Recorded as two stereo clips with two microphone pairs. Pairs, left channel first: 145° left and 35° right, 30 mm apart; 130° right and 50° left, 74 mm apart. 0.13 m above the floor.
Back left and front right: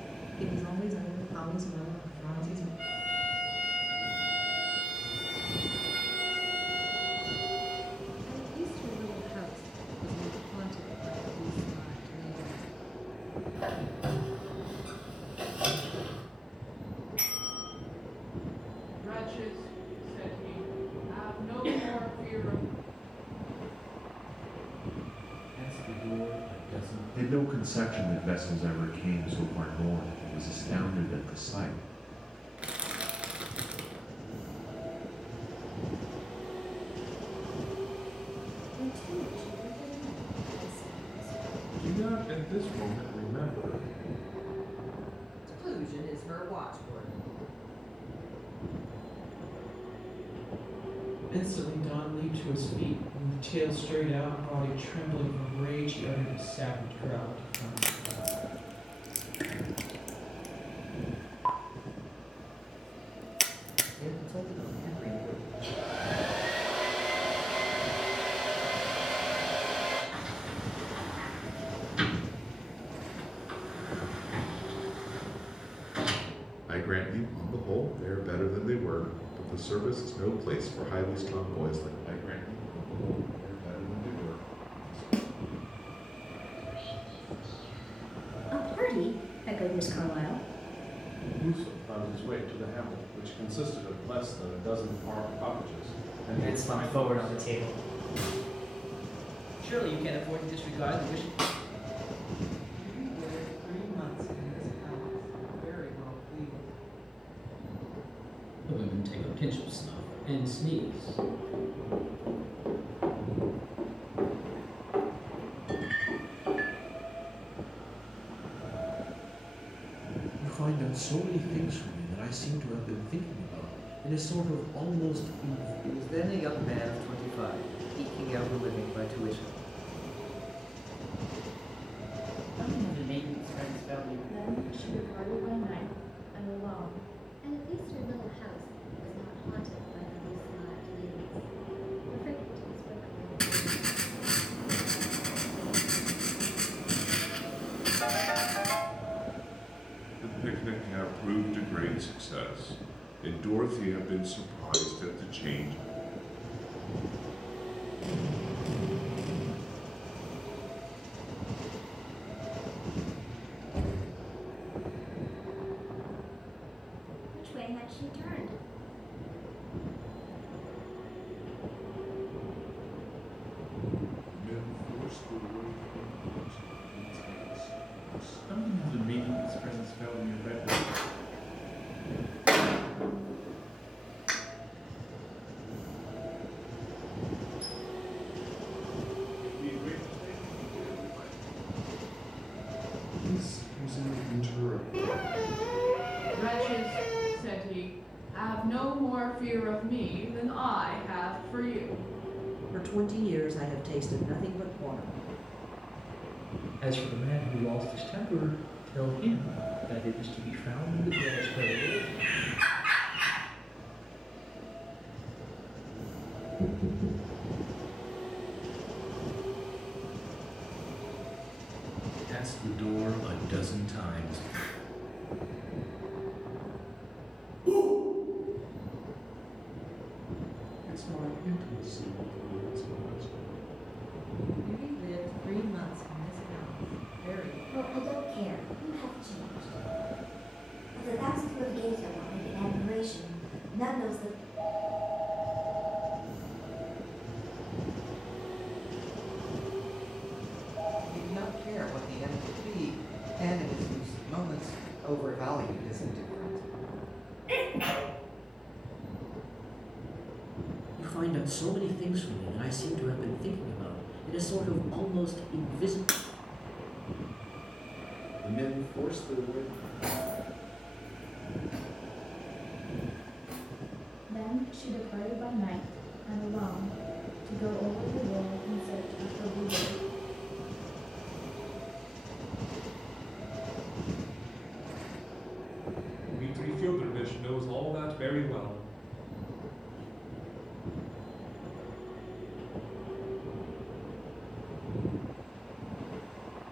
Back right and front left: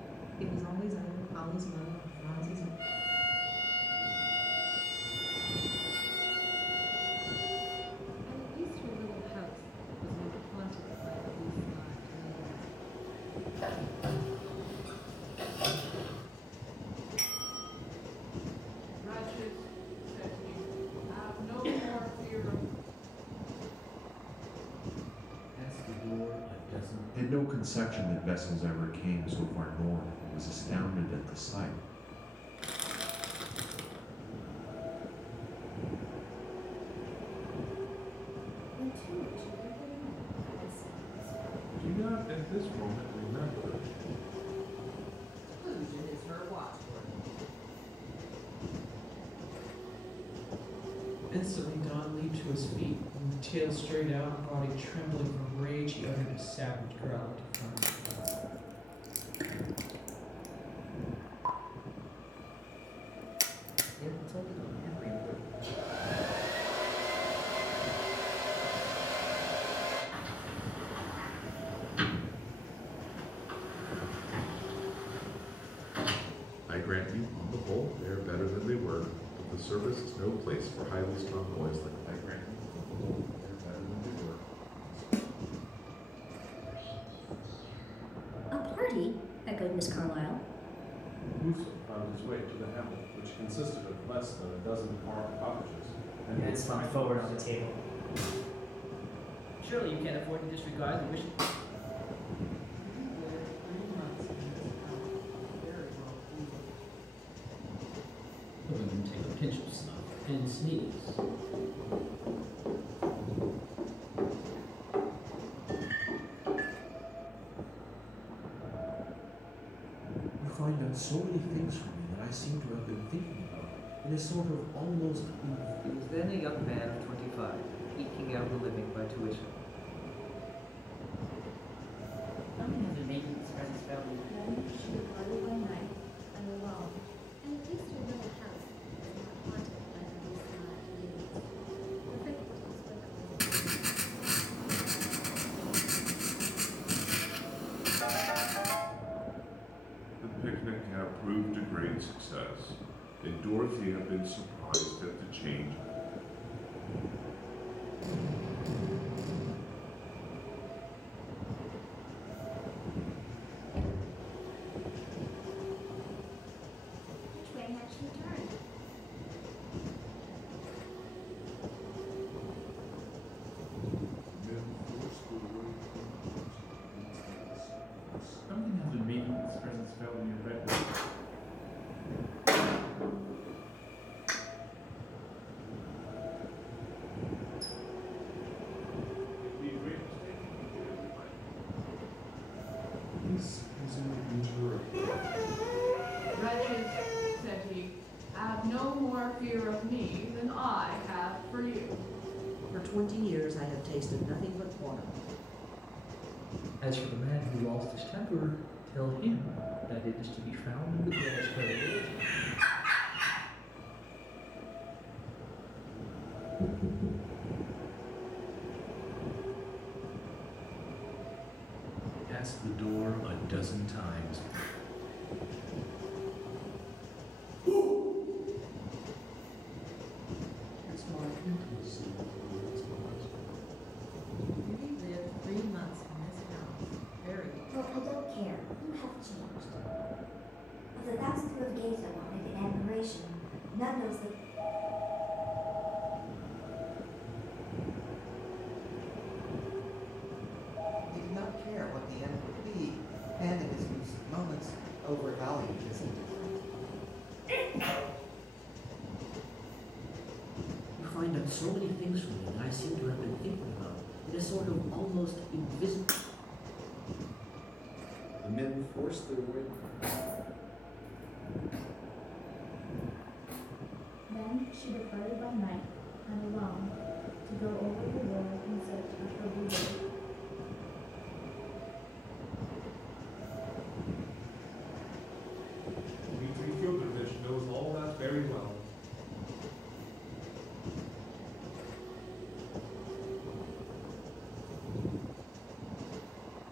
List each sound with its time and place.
0.4 s a woman speaking: 90° left, 1.2 m; by 2.7 s 145° right, 1.5 m
2.8 s a violin: 5° left, 2.5 m
8.3 s a woman speaking: 55° left, 1.0 m
13.6 s a squeak: 60° right, 1.7 m
17.2 s a bell: 25° right, 1.4 m
19.0 s a woman speaking: 35° right, 1.7 m
21.6 s a cough: 55° right, 3.5 m
25.5 s a man speaking: 60° right, 2 m
27.1 s a man speaking: 40° right, 2.5 m
32.6 s crushing: 25° right, 0.6 m
38.8 s a woman speaking: 160° right, 1.6 m
41.7 s a man speaking: 110° left, 1.4 m
45.5 s a woman speaking: 30° left, 2.5 m
51.3 s a woman speaking: 150° left, 2.5 m
57.5 s a crack: 70° left, 0.5 m
64.0 s a man speaking: 35° right, 1.6 m
65.5 s a hair dryer: 30° left, 3 m
70.1 s a sliding door: straight ahead, 0.9 m
76.7 s a man speaking: straight behind, 1.3 m
82.0 s a man speaking: 90° left, 2.5 m
85.1 s a snare drum: 175° left, 0.6 m
86.6 s whispering: 75° left, 2.5 m
88.5 s a woman speaking: 140° left, 1.3 m
91.4 s a man speaking: straight ahead, 3 m
96.3 s a man speaking: 5° left, 2.5 m
98.2 s a gunshot: 130° left, 2.5 m
99.6 s a man speaking: 175° right, 1.5 m
101.4 s a snare drum: 30° left, 2.5 m
102.8 s a woman speaking: 55° left, 3.5 m
108.7 s a man speaking: straight behind, 1.6 m
110.8 s running footsteps: 40° right, 1.2 m; by 116.6 s 25° right, 4 m
115.7 s a clink: 25° left, 1.0 m
120.4 s a man speaking: 40° left, 1.7 m
125.8 s a man speaking: 160° right, 1.0 m
132.6 s a man speaking: 10° right, 3 m
134.3 s a woman speaking: 175° left, 1.3 m
137.4 s a woman speaking: 140° left, 1.3 m
143.4 s writing: 130° left, 0.7 m
148.0 s a ringtone: 30° right, 3.5 m
150.2 s a man speaking: 40° left, 1.2 m
154.7 s a cowbell: 100° right, 0.9 m
158.0 s an explosion: 35° left, 0.6 m
163.7 s knocking: 130° left, 2 m
167.3 s a woman speaking: 60° right, 1.0 m
174.3 s a man speaking: 75° left, 3 m
178.5 s a man speaking: 85° left, 1.7 m
180.7 s a door slam: straight ahead, 3.5 m
187.6 s a squeak: 25° left, 2.5 m
189.4 s a man speaking: 55° right, 3 m
193.2 s a man speaking: 45° left, 2.5 m
194.9 s a squeak: straight behind, 1.2 m
196.3 s a woman speaking: 100° left, 1.8 m
202.7 s a woman speaking: 25° right, 1.6 m
206.8 s a man speaking: 165° right, 1.3 m
211.1 s a bird: 55° right, 3.5 m
216.6 s knocking: 40° right, 0.9 m
222.3 s a man speaking: 65° right, 1.5 m
224.5 s a hiss: 55° left, 2.5 m
227.7 s a shout: 60° right, 2.5 m
230.9 s a man speaking: 65° right, 1.7 m
234.6 s a woman speaking: 30° right, 1.7 m
237.7 s a woman speaking: 45° right, 2 m
240.9 s a woman speaking: 10° left, 2.5 m
244.4 s a phone ringing: 25° left, 1.2 m
251.1 s a man speaking: 25° left, 3 m
257.5 s a sneeze: 10° right, 3 m
261.0 s a man speaking: 170° right, 1.2 m
266.1 s breaking glass: 30° left, 0.9 m
268.4 s a man speaking: 125° left, 2.0 m
269.7 s cutlery clinking: 70° right, 1.2 m
274.3 s a woman speaking: 100° right, 2.0 m
279.7 s tape being pulled: 5° right, 2.5 m
286.3 s a man speaking: 30° left, 2 m
290.0 s a microwave: 25° left, 3 m